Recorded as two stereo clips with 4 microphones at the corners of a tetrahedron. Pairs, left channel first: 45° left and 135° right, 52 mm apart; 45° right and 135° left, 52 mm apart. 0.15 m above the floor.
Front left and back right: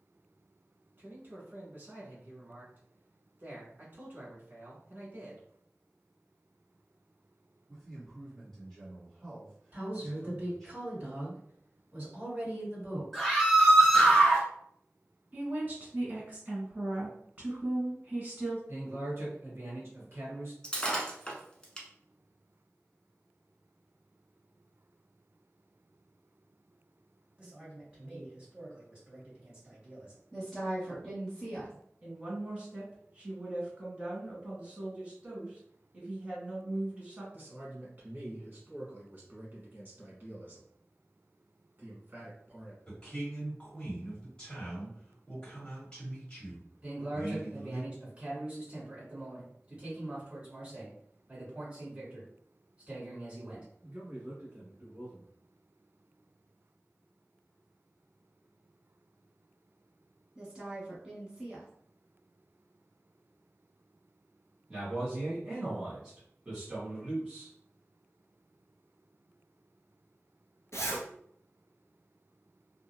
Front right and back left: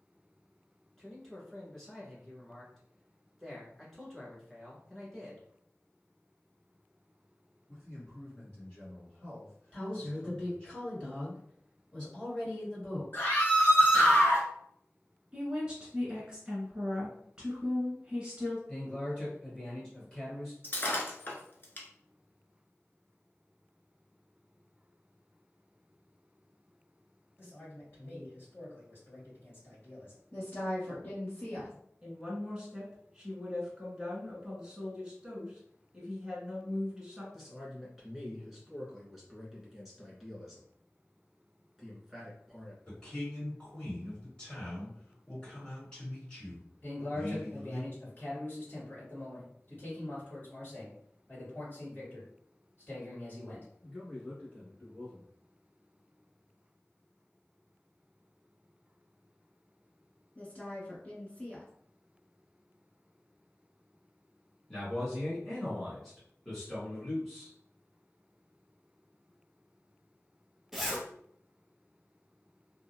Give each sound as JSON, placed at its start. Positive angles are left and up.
{"t": 1.0, "sound": "a man speaking", "azimuth_deg": -125, "distance_m": 1.3}
{"t": 7.7, "sound": "a man speaking", "azimuth_deg": -45, "distance_m": 1.4}
{"t": 9.7, "sound": "a woman speaking", "azimuth_deg": -105, "distance_m": 2.0}
{"t": 13.1, "sound": "a scream", "azimuth_deg": -40, "distance_m": 1.4}
{"t": 15.3, "sound": "a woman speaking", "azimuth_deg": -165, "distance_m": 1.4}
{"t": 18.7, "sound": "a man speaking", "azimuth_deg": -110, "distance_m": 1.8}
{"t": 20.6, "sound": "breaking glass", "azimuth_deg": -20, "distance_m": 0.7}
{"t": 27.4, "sound": "a man speaking", "azimuth_deg": -80, "distance_m": 1.9}
{"t": 30.3, "sound": "a woman speaking", "azimuth_deg": -45, "distance_m": 1.2}
{"t": 32.0, "sound": "a woman speaking", "azimuth_deg": -165, "distance_m": 1.3}
{"t": 37.3, "sound": "a man speaking", "azimuth_deg": -140, "distance_m": 1.4}
{"t": 42.9, "sound": "a man speaking", "azimuth_deg": -5, "distance_m": 1.8}
{"t": 46.8, "sound": "a man speaking", "azimuth_deg": -80, "distance_m": 2.0}
{"t": 53.8, "sound": "a man speaking", "azimuth_deg": -95, "distance_m": 1.3}
{"t": 60.4, "sound": "a woman speaking", "azimuth_deg": -75, "distance_m": 1.1}
{"t": 64.7, "sound": "a man speaking", "azimuth_deg": -115, "distance_m": 1.5}
{"t": 70.7, "sound": "a zipper", "azimuth_deg": 45, "distance_m": 0.9}